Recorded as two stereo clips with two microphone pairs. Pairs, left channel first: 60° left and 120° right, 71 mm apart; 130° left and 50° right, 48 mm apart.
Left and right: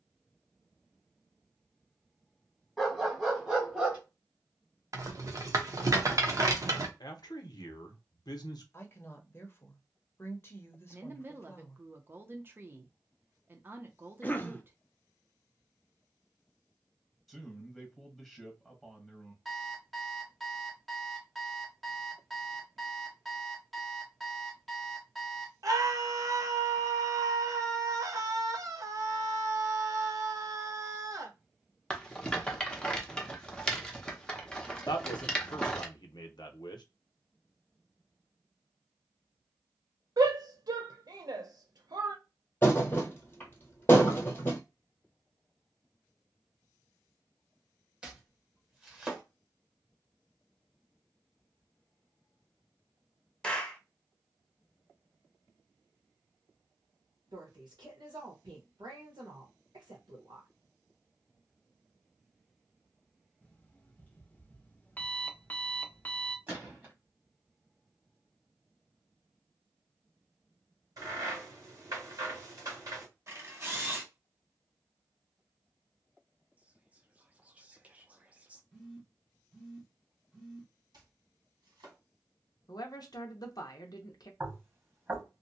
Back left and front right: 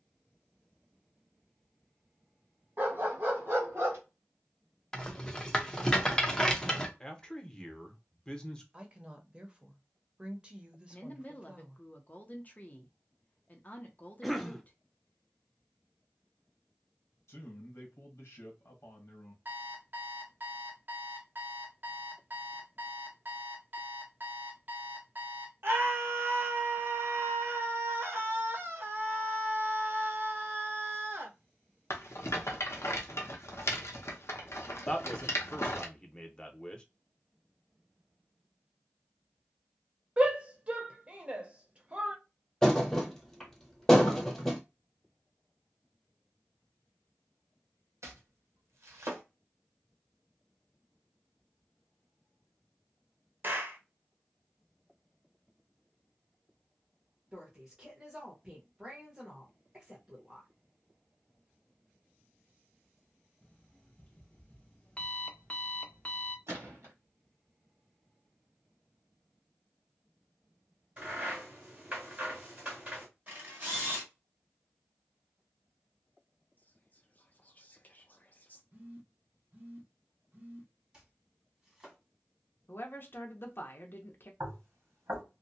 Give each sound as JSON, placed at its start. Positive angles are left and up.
{"t": 2.8, "sound": "a dog barking", "azimuth_deg": -30, "distance_m": 1.3}
{"t": 4.9, "sound": "a rattle", "azimuth_deg": -155, "distance_m": 0.7}
{"t": 7.0, "sound": "a man speaking", "azimuth_deg": 55, "distance_m": 0.8}
{"t": 8.7, "sound": "a woman speaking", "azimuth_deg": 10, "distance_m": 0.7}
{"t": 10.9, "sound": "a woman speaking", "azimuth_deg": -175, "distance_m": 0.6}
{"t": 14.2, "sound": "a cough", "azimuth_deg": 35, "distance_m": 0.5}
{"t": 17.3, "sound": "a man speaking", "azimuth_deg": 145, "distance_m": 1.1}
{"t": 19.4, "sound": "an alarm clock", "azimuth_deg": -30, "distance_m": 0.6}
{"t": 25.6, "sound": "a scream", "azimuth_deg": -85, "distance_m": 0.9}
{"t": 31.9, "sound": "a rattle", "azimuth_deg": 140, "distance_m": 0.7}
{"t": 34.9, "sound": "a man speaking", "azimuth_deg": 55, "distance_m": 0.7}
{"t": 40.2, "sound": "a shout", "azimuth_deg": -110, "distance_m": 0.7}
{"t": 42.6, "sound": "a thud", "azimuth_deg": 55, "distance_m": 1.4}
{"t": 48.0, "sound": "chopping", "azimuth_deg": -40, "distance_m": 0.9}
{"t": 53.4, "sound": "a clap", "azimuth_deg": -15, "distance_m": 0.8}
{"t": 57.3, "sound": "a woman speaking", "azimuth_deg": -125, "distance_m": 1.0}
{"t": 63.4, "sound": "an alarm clock", "azimuth_deg": 100, "distance_m": 0.6}
{"t": 66.5, "sound": "a gunshot", "azimuth_deg": -60, "distance_m": 1.6}
{"t": 71.0, "sound": "a crack", "azimuth_deg": -110, "distance_m": 1.7}
{"t": 73.3, "sound": "a camera shutter", "azimuth_deg": -95, "distance_m": 1.4}
{"t": 76.6, "sound": "whispering", "azimuth_deg": 175, "distance_m": 0.6}
{"t": 78.7, "sound": "a phone buzzing", "azimuth_deg": -40, "distance_m": 0.9}
{"t": 80.9, "sound": "chopping", "azimuth_deg": -120, "distance_m": 1.5}
{"t": 82.7, "sound": "a woman speaking", "azimuth_deg": 85, "distance_m": 0.6}
{"t": 84.4, "sound": "knocking", "azimuth_deg": -60, "distance_m": 1.5}